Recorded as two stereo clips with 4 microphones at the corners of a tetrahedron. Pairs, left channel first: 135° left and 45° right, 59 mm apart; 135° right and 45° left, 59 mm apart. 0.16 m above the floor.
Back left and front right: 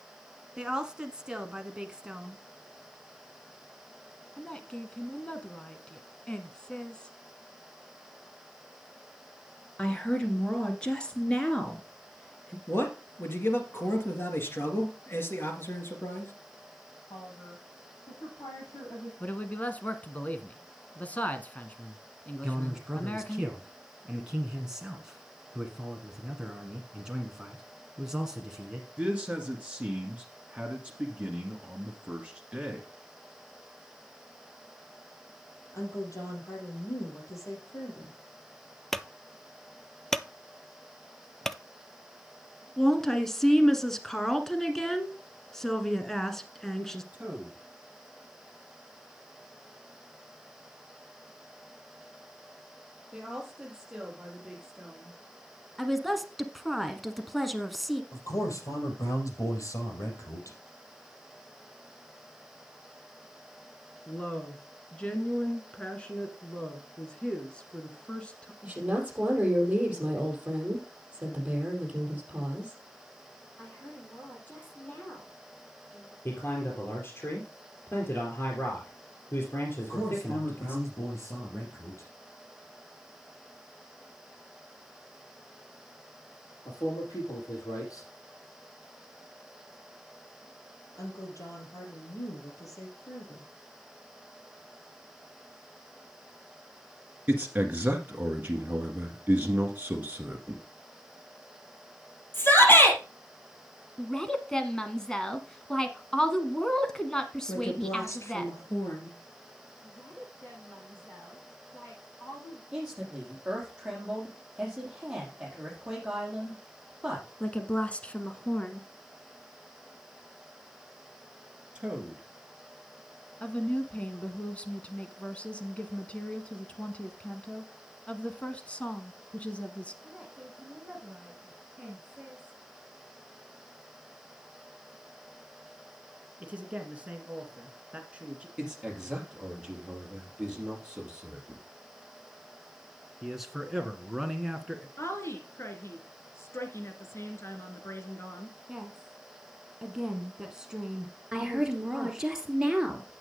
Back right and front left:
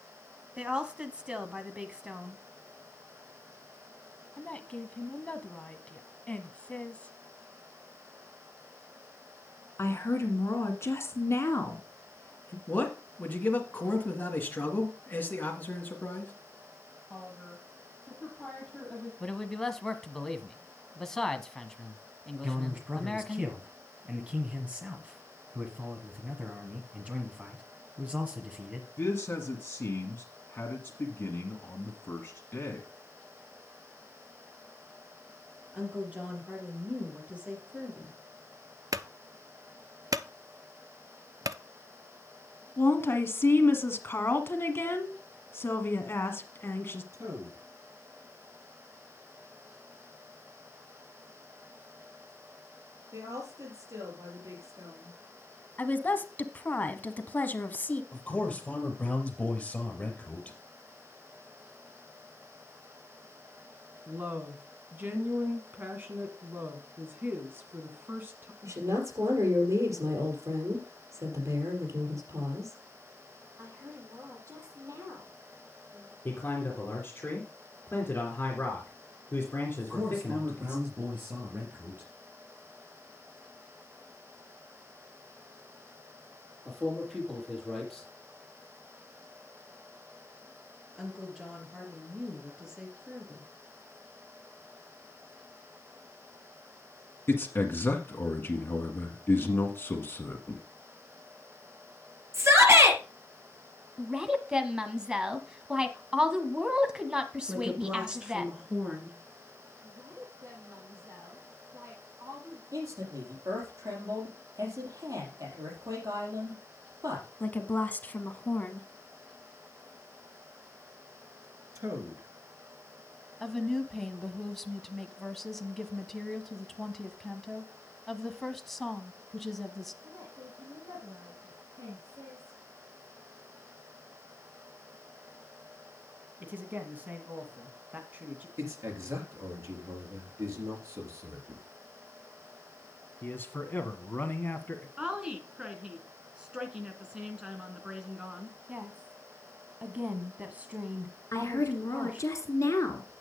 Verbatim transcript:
They all stood still by the big stone. And that gave him another idea, and he says, I heard him roar just now. What? Would you give up Corinth without a struggle? Asked the officer in surprise. Oliver, the proprietor of the... But it would be less work to believe me. Besides, Frenchman, Englishman, Gilman's brother American... was killed, and the king himself, who had followed with another army and joined the fight, was also defeated. This, as it seems, had its beginning on the first day. Uncle John hardly knew what to say further. Won't I see Missus Carleton again? Sylvia asked, anxious. Oh. They all stood still by the big stone. I was thus deprived of the pleasure of seeing. Of course, Farmer Brown's boy saw Redcoat. Love, genuine, passionate love, was his for the first time. You should not squander your leaves, my old friend, said the bear, licking his paws. I heard a roar just now. He climbed up a large tree, planted on high rock, whose branches were thick enough. Of course, Farmer Brown's boy saw Redcoat. A former pupil of his writes. Uncle John hardly knew what to say further. Its exact origin, however, is not so certain. Stop it! Read of them, Mademoiselle. Why, all the world could not persuade me out of them. Horn. Read of them, Mademoiselle. Why, all the... Instantly the earth trembled as it had at Earthquake Island, but like a blast from a horn. Toad. Of a new pain behooves me to make verses and give material to the twentieth canto of the first song, which is of this. It is again the same author, that true. Its exact origin, however, is not so certain. He is forever running after it. Ollie! Cried he, striking at the same time on the brazen gong. Yes. Again, that strain. I heard him roar just now.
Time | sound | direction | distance
0.6 | a woman speaking | 5° left | 1.1 m
4.4 | a woman speaking | 170° right | 1.2 m
9.8 | a woman speaking | 155° right | 2 m
12.7 | a man speaking | 170° left | 2.5 m
17.1 | a woman speaking | 140° left | 6 m
19.2 | a man speaking | 150° left | 1.1 m
22.4 | a man speaking | 20° left | 1.4 m
29.0 | a man speaking | 105° right | 1.8 m
35.7 | a woman speaking | 110° left | 5 m
38.9 | a clunk | 50° left | 0.5 m
42.8 | a woman speaking | 145° right | 1.5 m
47.1 | a man speaking | 15° left | 5 m
53.1 | a woman speaking | 35° left | 4.5 m
55.8 | a woman speaking | 135° right | 1.1 m
58.1 | a man speaking | 155° left | 4 m
64.1 | a woman speaking | 70° left | 1.6 m
68.6 | a woman speaking | 25° left | 4 m
73.6 | a woman speaking | 75° left | 8.5 m
76.2 | a man speaking | 170° left | 3 m
79.8 | a man speaking | 95° left | 5 m
86.7 | a man speaking | 130° left | 6 m
91.0 | a woman speaking | 125° left | 4 m
97.3 | a man speaking | 100° right | 1.6 m
102.3 | a shout | 85° left | 3.5 m
104.0 | a woman speaking | 75° left | 1.1 m
107.5 | a woman speaking | 115° left | 3 m
109.8 | a woman speaking | 70° left | 8.5 m
112.7 | a man speaking | 30° left | 4.5 m
117.4 | a woman speaking | 170° right | 1.2 m
121.8 | a man speaking | 25° left | 3 m
123.4 | a woman speaking | 140° left | 1.0 m
130.0 | a woman speaking | 20° left | 6.5 m
136.4 | a man speaking | 10° left | 2 m
138.6 | a man speaking | 30° left | 4 m
143.2 | a man speaking | 125° right | 1.5 m
145.0 | a woman speaking | 115° left | 2 m
148.7 | a woman speaking | 20° left | 1.3 m
151.3 | a woman speaking | 125° right | 2.5 m